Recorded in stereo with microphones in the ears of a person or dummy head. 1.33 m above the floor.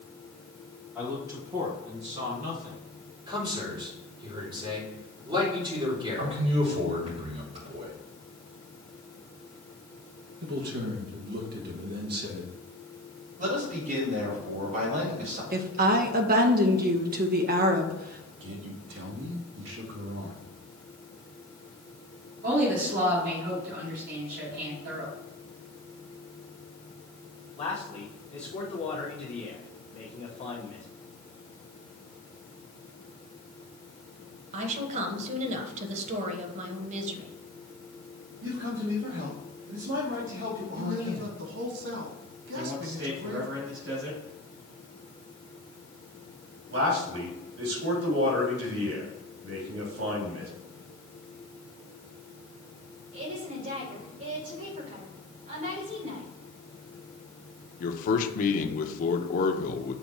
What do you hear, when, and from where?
0.9 s a man speaking: 10° right (ahead or behind), 2 m; by 2.8 s 55° right (ahead or behind), 3 m
3.3 s a man speaking: 30° right (ahead or behind), 3 m
6.2 s a man speaking: 45° right (ahead or behind), 4 m
10.4 s a man speaking: 60° right (ahead or behind), 1.3 m
13.4 s a man speaking: 55° right (ahead or behind), 3.5 m
15.5 s a woman speaking: 50° right (ahead or behind), 0.8 m
18.4 s a man speaking: 75° right (ahead or behind), 1.9 m
22.4 s a woman speaking: 70° right (ahead or behind), 3.5 m
27.6 s a man speaking: 35° left (ahead or behind), 2 m
34.5 s a woman speaking: 40° right (ahead or behind), 1.1 m
38.4 s a man speaking: 75° right (ahead or behind), 2 m
40.7 s a man speaking: 75° right (ahead or behind), 2.5 m
42.5 s a man speaking: 90° right, 3.5 m
46.7 s a man speaking: 85° right, 3 m
53.1 s a woman speaking: 45° right (ahead or behind), 3 m
57.8 s a man speaking: 55° left (ahead or behind), 1.0 m